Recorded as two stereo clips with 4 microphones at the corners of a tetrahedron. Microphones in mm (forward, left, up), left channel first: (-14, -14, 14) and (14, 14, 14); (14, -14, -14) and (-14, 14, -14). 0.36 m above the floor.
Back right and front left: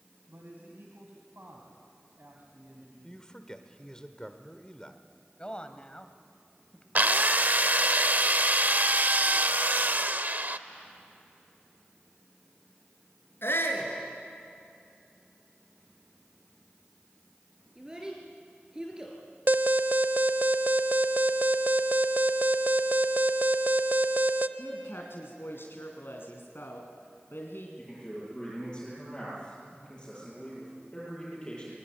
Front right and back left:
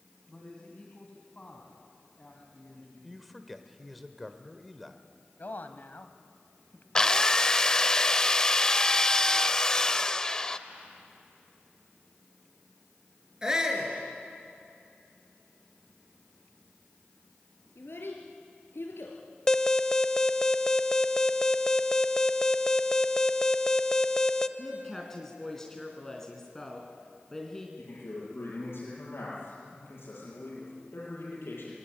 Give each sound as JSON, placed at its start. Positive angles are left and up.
{"t": 0.3, "sound": "a man speaking", "azimuth_deg": 15, "distance_m": 3.0}
{"t": 3.0, "sound": "a man speaking", "azimuth_deg": -135, "distance_m": 1.5}
{"t": 5.4, "sound": "a man speaking", "azimuth_deg": -75, "distance_m": 2.0}
{"t": 7.0, "sound": "a drill", "azimuth_deg": 25, "distance_m": 0.5}
{"t": 13.4, "sound": "a shout", "azimuth_deg": -150, "distance_m": 5.5}
{"t": 17.8, "sound": "a child speaking", "azimuth_deg": -30, "distance_m": 4.0}
{"t": 19.5, "sound": "an alarm", "azimuth_deg": 25, "distance_m": 0.7}
{"t": 24.6, "sound": "a woman speaking", "azimuth_deg": -125, "distance_m": 3.0}
{"t": 27.8, "sound": "a man speaking", "azimuth_deg": -60, "distance_m": 10.0}